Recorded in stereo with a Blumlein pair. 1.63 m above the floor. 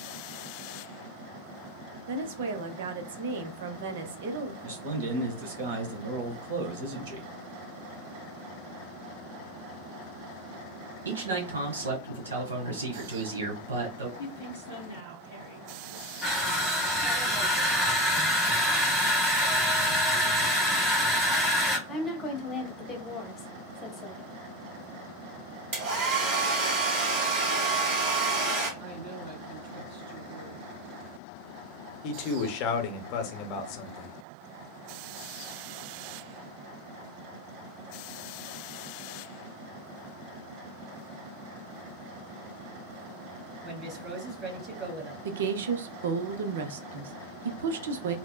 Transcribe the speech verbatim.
Venezuela got its name from Venice, Italy. Miss Linden is disguised in her old clothes, isn't she? Each night Tom slept with the telephone receiver to his ear, but the... You think so now, Harry? I'm not going to land at the big wars, said Sylvia. I know I can trust you. He too was shouting and fussing about something. When Miss Rose is ready to go with him. The geisha's bold and restless. He pushed his way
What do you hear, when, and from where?
2.1 s a woman speaking: 55° right, 0.6 m
4.6 s a man speaking: 50° right, 1.2 m
11.1 s a man speaking: 70° right, 1.4 m
14.2 s a woman speaking: 50° right, 1.5 m
16.2 s crushing: 5° right, 1.4 m
21.9 s a woman speaking: 20° left, 0.9 m
25.7 s a hair dryer: 50° right, 1.9 m
28.8 s a woman speaking: 55° right, 2.5 m
32.0 s a man speaking: 40° left, 0.7 m
43.6 s a woman speaking: 15° right, 2.5 m
45.2 s a woman speaking: 60° right, 0.5 m